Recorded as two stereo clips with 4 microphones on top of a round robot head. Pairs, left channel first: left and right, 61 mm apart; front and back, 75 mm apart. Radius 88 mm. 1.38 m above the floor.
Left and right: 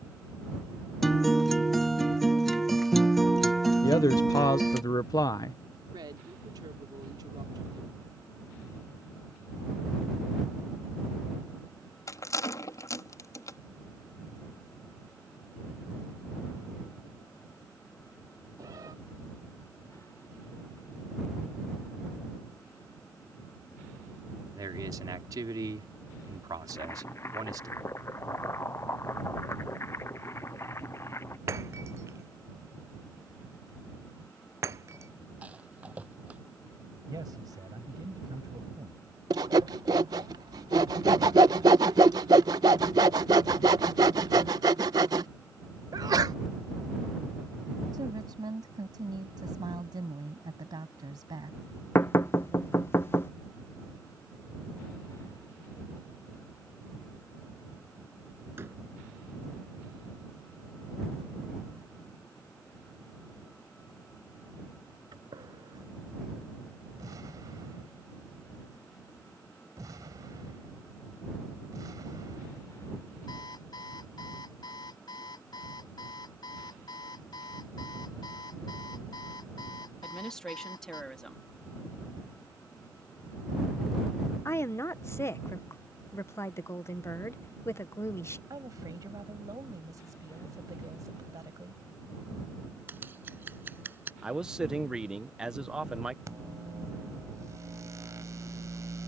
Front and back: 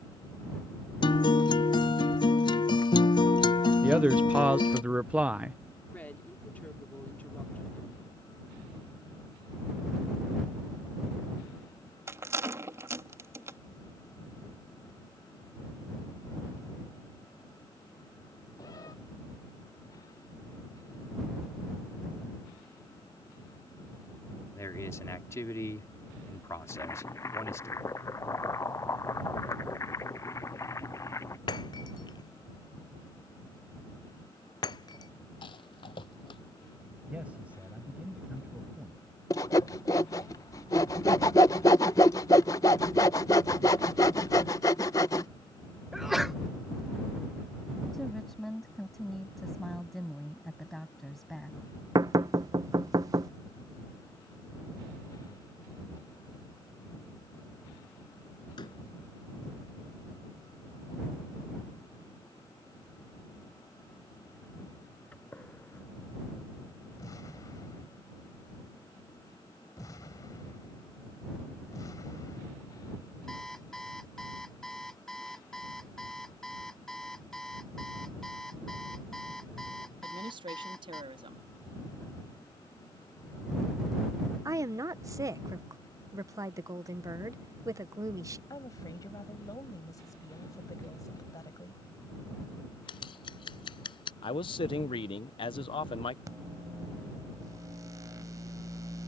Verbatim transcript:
The others paused for the reply. Fred, imperturbable, interrupted. There is an activity in process. One is to Yes, he said, I'm beginning to come to a point. Mister Richmond continued to smile dimly at the doctor's back. Administration terrorism. I am not sick, re replied the golden bird, with a gloomy sh I'm afraid you're rather lonely, Missus Beale, said the girl sympathetically. I was sitting reading, as is often my...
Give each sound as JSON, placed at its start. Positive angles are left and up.
{"t": 1.0, "sound": "a guitar", "azimuth_deg": 5}
{"t": 3.8, "sound": "a man speaking", "azimuth_deg": 110}
{"t": 5.9, "sound": "a woman speaking", "azimuth_deg": -70}
{"t": 12.1, "sound": "a rattle", "azimuth_deg": 125}
{"t": 18.6, "sound": "a cat meowing", "azimuth_deg": -50}
{"t": 24.6, "sound": "a man speaking", "azimuth_deg": -60}
{"t": 26.7, "sound": "boiling", "azimuth_deg": 50}
{"t": 31.5, "sound": "breaking glass", "azimuth_deg": -40}
{"t": 35.4, "sound": "a rattle", "azimuth_deg": -15}
{"t": 37.1, "sound": "a man speaking", "azimuth_deg": -105}
{"t": 39.3, "sound": "sawing", "azimuth_deg": -55}
{"t": 45.9, "sound": "a sneeze", "azimuth_deg": -95}
{"t": 47.9, "sound": "a woman speaking", "azimuth_deg": -85}
{"t": 52.0, "sound": "knocking", "azimuth_deg": 140}
{"t": 58.6, "sound": "a door slam", "azimuth_deg": -30}
{"t": 65.1, "sound": "a gunshot", "azimuth_deg": -70}
{"t": 67.0, "sound": "an explosion", "azimuth_deg": -50}
{"t": 73.3, "sound": "an alarm clock", "azimuth_deg": 85}
{"t": 80.0, "sound": "a woman speaking", "azimuth_deg": 175}
{"t": 84.5, "sound": "a woman speaking", "azimuth_deg": 135}
{"t": 88.5, "sound": "a woman speaking", "azimuth_deg": -50}
{"t": 92.9, "sound": "scissors", "azimuth_deg": -25}
{"t": 94.2, "sound": "a man speaking", "azimuth_deg": -10}
{"t": 96.3, "sound": "a microwave", "azimuth_deg": -125}